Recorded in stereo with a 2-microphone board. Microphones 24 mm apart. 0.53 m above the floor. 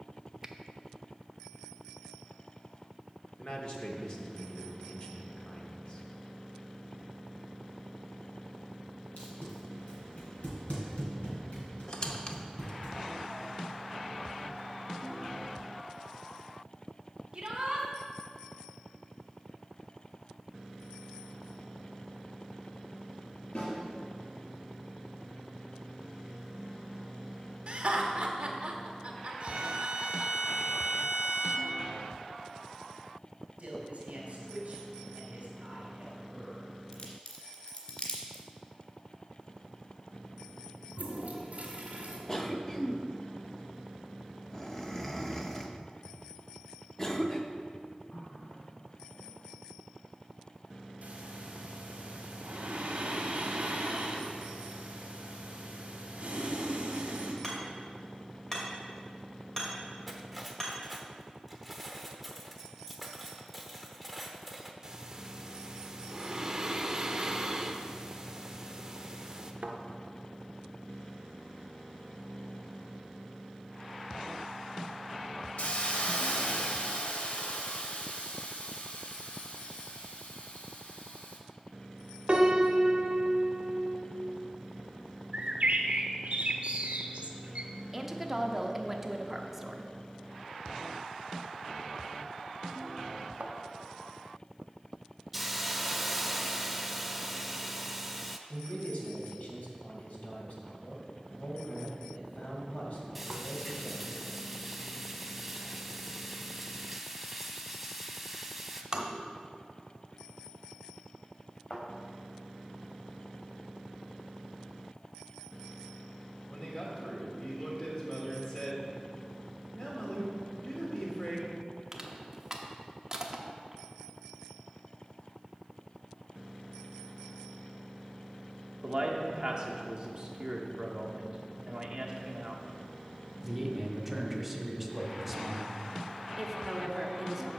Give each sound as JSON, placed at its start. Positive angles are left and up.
{"t": 0.4, "sound": "a finger snap", "side_deg": -20, "distance_m": 0.6}
{"t": 3.4, "sound": "a man speaking", "side_deg": 50, "distance_m": 0.9}
{"t": 9.2, "sound": "tape being pulled", "side_deg": 60, "distance_m": 3.5}
{"t": 11.9, "sound": "a squeak", "side_deg": 40, "distance_m": 0.7}
{"t": 17.3, "sound": "a shout", "side_deg": -30, "distance_m": 0.9}
{"t": 23.6, "sound": "a snare drum", "side_deg": 70, "distance_m": 3.5}
{"t": 27.7, "sound": "laughter", "side_deg": -50, "distance_m": 1.2}
{"t": 29.4, "sound": "a violin", "side_deg": -50, "distance_m": 0.8}
{"t": 33.6, "sound": "a man speaking", "side_deg": -55, "distance_m": 2.5}
{"t": 36.9, "sound": "a crack", "side_deg": 50, "distance_m": 2.5}
{"t": 40.9, "sound": "a toilet flushing", "side_deg": -70, "distance_m": 2.5}
{"t": 42.3, "sound": "a cough", "side_deg": 25, "distance_m": 0.7}
{"t": 48.1, "sound": "a running tap", "side_deg": 55, "distance_m": 2.5}
{"t": 51.0, "sound": "breathing", "side_deg": -65, "distance_m": 1.7}
{"t": 57.4, "sound": "hammering", "side_deg": 15, "distance_m": 2.0}
{"t": 60.1, "sound": "cutlery clinking", "side_deg": 0, "distance_m": 0.9}
{"t": 64.8, "sound": "breathing", "side_deg": -25, "distance_m": 0.6}
{"t": 69.6, "sound": "a thud", "side_deg": -70, "distance_m": 1.1}
{"t": 75.6, "sound": "a hiss", "side_deg": 70, "distance_m": 1.0}
{"t": 82.3, "sound": "a piano", "side_deg": -40, "distance_m": 1.0}
{"t": 85.3, "sound": "a bird", "side_deg": -65, "distance_m": 0.8}
{"t": 87.9, "sound": "a woman speaking", "side_deg": -10, "distance_m": 0.7}
{"t": 93.4, "sound": "a thud", "side_deg": -80, "distance_m": 1.0}
{"t": 95.3, "sound": "a hiss", "side_deg": 0, "distance_m": 0.6}
{"t": 98.5, "sound": "a man speaking", "side_deg": 75, "distance_m": 2.5}
{"t": 103.2, "sound": "frying", "side_deg": -5, "distance_m": 0.9}
{"t": 108.9, "sound": "tapping", "side_deg": -30, "distance_m": 1.2}
{"t": 111.7, "sound": "a thud", "side_deg": 50, "distance_m": 3.5}
{"t": 116.5, "sound": "a man speaking", "side_deg": 45, "distance_m": 1.8}
{"t": 121.9, "sound": "crushing", "side_deg": -20, "distance_m": 0.9}
{"t": 128.8, "sound": "a man speaking", "side_deg": -35, "distance_m": 1.1}
{"t": 133.4, "sound": "a man speaking", "side_deg": -5, "distance_m": 1.2}
{"t": 136.4, "sound": "a woman speaking", "side_deg": -5, "distance_m": 0.8}